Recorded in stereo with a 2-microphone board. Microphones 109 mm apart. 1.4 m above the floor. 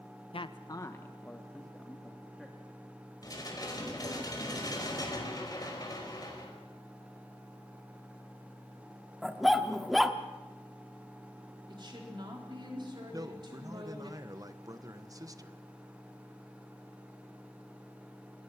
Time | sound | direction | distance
0.3 | a man speaking | 60° left (ahead or behind) | 0.7 m
3.2 | dishes clattering | 35° left (ahead or behind) | 5 m
9.2 | a dog barking | centre (ahead or behind) | 1.1 m
11.7 | a woman speaking | 45° right (ahead or behind) | 4.5 m
13.1 | a man speaking | 35° right (ahead or behind) | 1.0 m